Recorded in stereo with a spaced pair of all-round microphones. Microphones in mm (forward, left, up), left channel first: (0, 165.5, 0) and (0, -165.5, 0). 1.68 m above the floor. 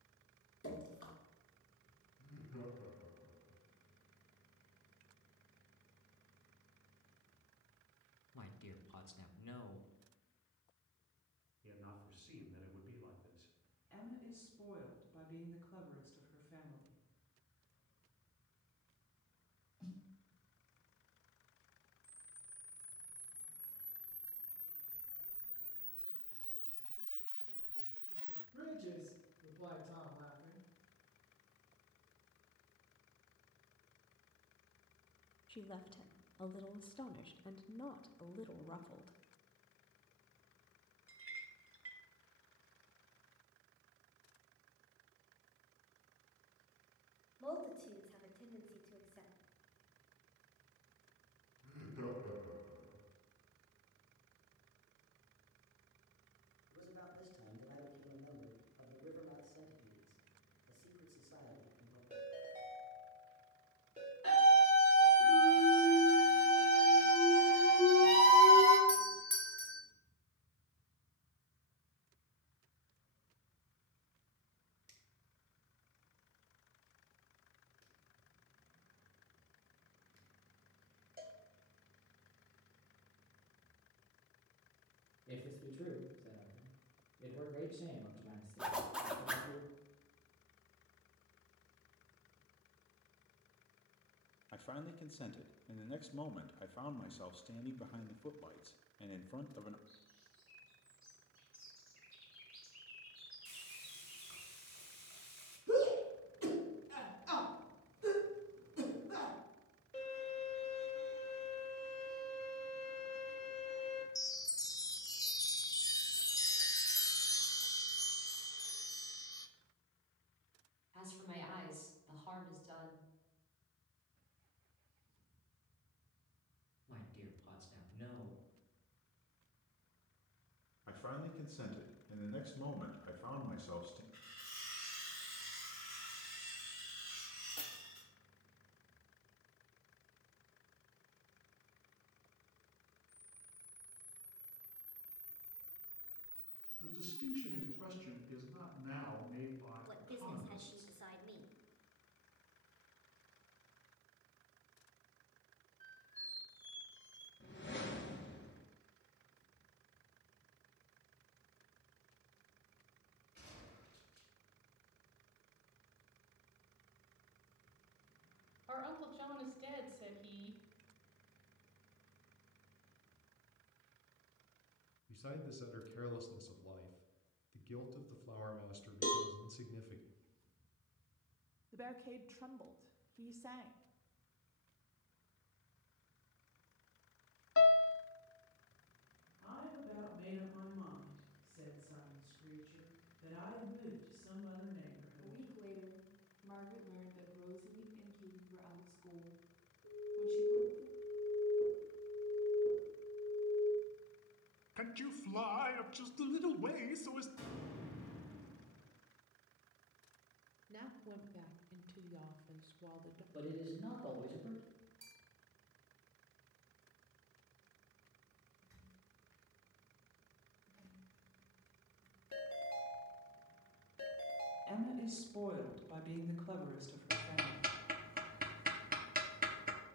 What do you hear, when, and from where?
0.6 s dripping: 45° left (ahead or behind), 2.5 m
2.2 s laughter: 60° left (ahead or behind), 2.5 m
8.3 s a man speaking: 80° left, 1.0 m
11.6 s a man speaking: 50° right (ahead or behind), 2 m
13.9 s a woman speaking: 5° left (ahead or behind), 4 m
19.8 s a snare drum: centre (ahead or behind), 2.5 m
22.0 s a camera shutter: 40° left (ahead or behind), 3.5 m
28.5 s a man speaking: 40° right (ahead or behind), 4 m
35.5 s a woman speaking: 15° left (ahead or behind), 0.5 m
41.1 s a clink: 45° right (ahead or behind), 0.7 m
47.4 s a woman speaking: centre (ahead or behind), 1.9 m
51.6 s laughter: 75° right (ahead or behind), 3 m
56.7 s a man speaking: 75° right (ahead or behind), 2 m
62.1 s a ringtone: 25° right (ahead or behind), 2 m
64.2 s a scream: 50° right (ahead or behind), 4.5 m
68.9 s a doorbell: 40° right (ahead or behind), 1.4 m
74.9 s a finger snap: 45° right (ahead or behind), 1.5 m
81.2 s a cowbell: 30° right (ahead or behind), 0.9 m
85.3 s a man speaking: 5° left (ahead or behind), 4 m
88.6 s a zipper: 5° right (ahead or behind), 1.0 m
94.5 s a man speaking: 20° left (ahead or behind), 0.6 m
99.9 s a bird: 30° right (ahead or behind), 1.9 m
103.5 s frying: 35° left (ahead or behind), 3.5 m
105.7 s a shout: 60° right (ahead or behind), 3 m
109.9 s a violin: 20° left (ahead or behind), 1.4 m
114.2 s a chime: 10° left (ahead or behind), 0.5 m
120.9 s a woman speaking: 20° right (ahead or behind), 3.5 m
126.9 s a man speaking: 35° left (ahead or behind), 3 m
130.9 s a man speaking: 60° left (ahead or behind), 0.8 m
134.1 s cutlery clinking: 55° right (ahead or behind), 2 m
137.5 s keys jangling: 15° left (ahead or behind), 0.6 m
143.1 s a camera shutter: 35° right (ahead or behind), 2.5 m
146.8 s a man speaking: 90° right, 3 m
149.9 s a woman speaking: 65° right (ahead or behind), 1.0 m
155.8 s a squeak: 25° right (ahead or behind), 0.7 m
157.4 s a whoosh: 35° left (ahead or behind), 0.9 m
163.3 s a gunshot: 30° right (ahead or behind), 2.5 m
168.7 s a woman speaking: 15° right (ahead or behind), 1.6 m
175.1 s a man speaking: 50° left (ahead or behind), 1.1 m
179.0 s a cowbell: 25° left (ahead or behind), 1.1 m
181.7 s a woman speaking: 10° right (ahead or behind), 0.5 m
187.6 s a piano: 65° left (ahead or behind), 0.5 m
189.4 s a woman speaking: 75° right (ahead or behind), 3.5 m
195.2 s a woman speaking: 5° left (ahead or behind), 4 m
199.8 s an alarm: 85° right, 3 m
204.8 s a man speaking: 70° left (ahead or behind), 0.6 m
207.4 s an explosion: 10° left (ahead or behind), 4 m
210.7 s a woman speaking: 25° right (ahead or behind), 0.9 m
213.3 s a man speaking: 20° right (ahead or behind), 2.0 m
215.0 s a bell: 5° left (ahead or behind), 2.5 m
218.6 s a squeak: 10° right (ahead or behind), 1.0 m
222.3 s a ringtone: 55° left (ahead or behind), 1.1 m
224.7 s a woman speaking: 20° right (ahead or behind), 2.0 m
227.1 s ticking: 30° right (ahead or behind), 0.8 m